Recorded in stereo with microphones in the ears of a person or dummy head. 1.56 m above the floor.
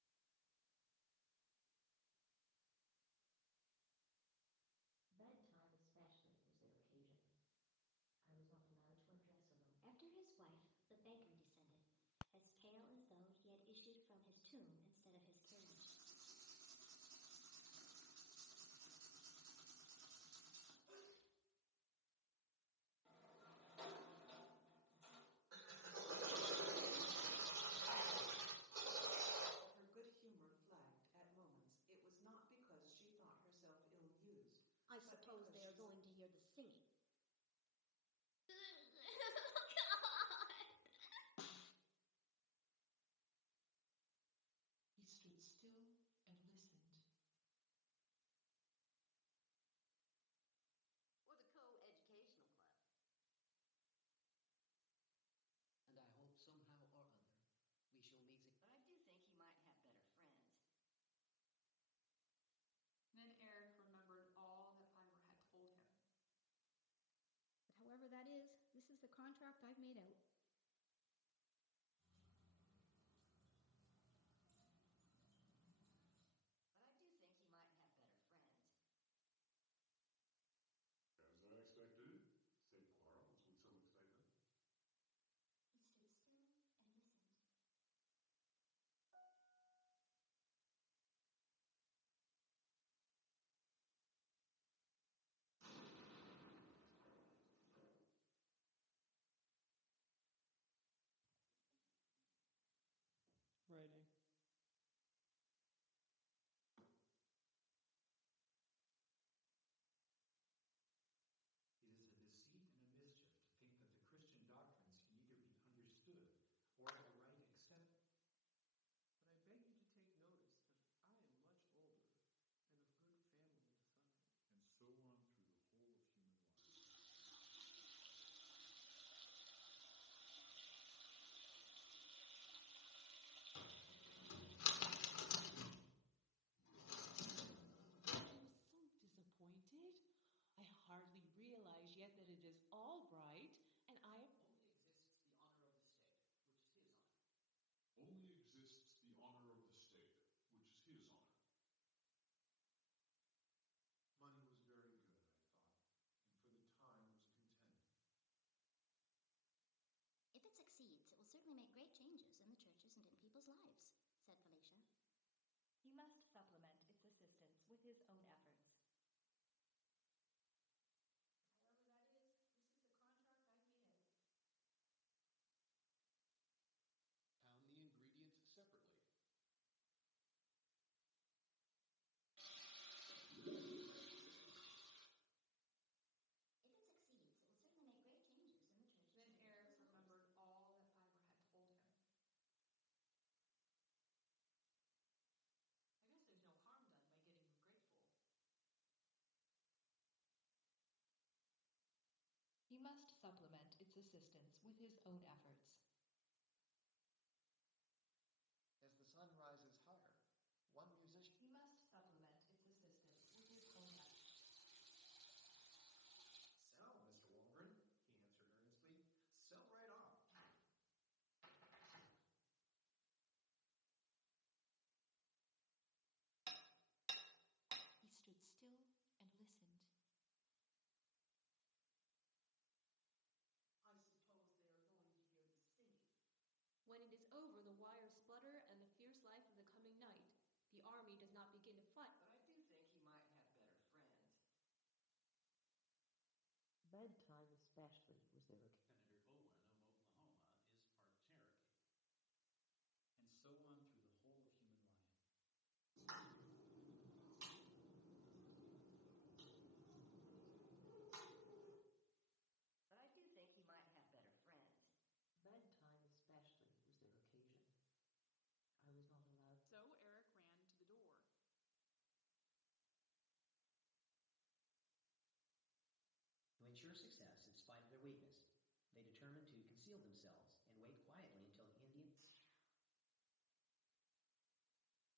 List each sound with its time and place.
5.1 s a woman speaking: 65° right (ahead or behind), 1.5 m; by 9.7 s 85° right, 5 m
9.8 s a woman speaking: centre (ahead or behind), 3 m
15.5 s writing: 70° right (ahead or behind), 2.5 m
20.9 s a sneeze: 75° right (ahead or behind), 6.5 m
23.1 s a sliding door: centre (ahead or behind), 2.5 m
25.5 s a drill: 80° right, 2.5 m
29.6 s a woman speaking: 45° right (ahead or behind), 3.5 m
34.9 s a woman speaking: 20° right (ahead or behind), 0.9 m
38.5 s crying: 65° left (ahead or behind), 1.1 m
41.4 s a snare drum: 60° left (ahead or behind), 0.5 m
45.0 s a woman speaking: 60° right (ahead or behind), 2.5 m
51.3 s a woman speaking: 65° left (ahead or behind), 1.1 m
55.9 s a man speaking: 60° left (ahead or behind), 1.4 m
58.6 s a woman speaking: 45° right (ahead or behind), 1.6 m
63.1 s a woman speaking: 75° left (ahead or behind), 2 m
67.7 s a woman speaking: 65° left (ahead or behind), 0.6 m
72.0 s keys jangling: 75° right (ahead or behind), 2.5 m
76.7 s a woman speaking: 80° right, 2.5 m
81.2 s a man speaking: 75° right (ahead or behind), 4 m
85.7 s a woman speaking: 65° right (ahead or behind), 5.5 m
89.1 s a piano: 60° right (ahead or behind), 2.5 m
95.6 s an explosion: 75° right (ahead or behind), 6 m
101.2 s writing: 30° right (ahead or behind), 0.6 m
106.8 s a thud: 35° right (ahead or behind), 2.0 m
111.8 s a man speaking: 75° right (ahead or behind), 5.5 m
116.9 s a clap: 80° left, 0.9 m
119.2 s a woman speaking: 65° right (ahead or behind), 1.7 m
124.5 s a man speaking: 70° right (ahead or behind), 1.9 m
126.6 s a running tap: 25° right (ahead or behind), 1.8 m
133.6 s a cupboard door: 80° left, 1.3 m
138.3 s a woman speaking: 30° right (ahead or behind), 1.0 m
144.4 s a man speaking: 80° right, 4 m
148.0 s a man speaking: 65° right (ahead or behind), 3 m
154.2 s a man speaking: 85° right, 5 m
160.3 s a woman speaking: 75° left (ahead or behind), 0.9 m
165.8 s a woman speaking: 5° right (ahead or behind), 1.5 m
171.4 s a woman speaking: 80° right, 5 m
177.4 s a man speaking: 30° right (ahead or behind), 1.5 m
182.4 s a toilet flushing: 40° right (ahead or behind), 4 m
186.6 s a woman speaking: 65° right (ahead or behind), 4 m
189.1 s a woman speaking: 15° right (ahead or behind), 3.5 m
196.0 s a woman speaking: 80° right, 3 m
202.7 s a woman speaking: 35° left (ahead or behind), 1.1 m
208.8 s a man speaking: 20° right (ahead or behind), 1.8 m
211.4 s a woman speaking: 75° right (ahead or behind), 5 m
213.1 s a running tap: 30° right (ahead or behind), 2 m
216.6 s a man speaking: 85° right, 3 m
220.3 s a cupboard door: 70° right (ahead or behind), 5 m
226.5 s hammering: 40° right (ahead or behind), 1.2 m
228.0 s a woman speaking: 5° left (ahead or behind), 1.0 m
233.8 s a woman speaking: 60° right (ahead or behind), 5 m
236.9 s a woman speaking: 45° right (ahead or behind), 1.1 m
242.2 s a woman speaking: 65° right (ahead or behind), 3.5 m
246.8 s a woman speaking: 25° left (ahead or behind), 0.6 m
248.9 s a man speaking: 10° left (ahead or behind), 3 m
253.2 s a man speaking: 75° left (ahead or behind), 2.0 m
256.0 s a pop: 65° right (ahead or behind), 3 m
262.9 s a woman speaking: 10° right (ahead or behind), 1.8 m
265.4 s a woman speaking: 75° left (ahead or behind), 1.3 m
269.7 s a woman speaking: 70° left (ahead or behind), 0.8 m
276.6 s a man speaking: centre (ahead or behind), 1.8 m
282.2 s a whoosh: 50° right (ahead or behind), 1.9 m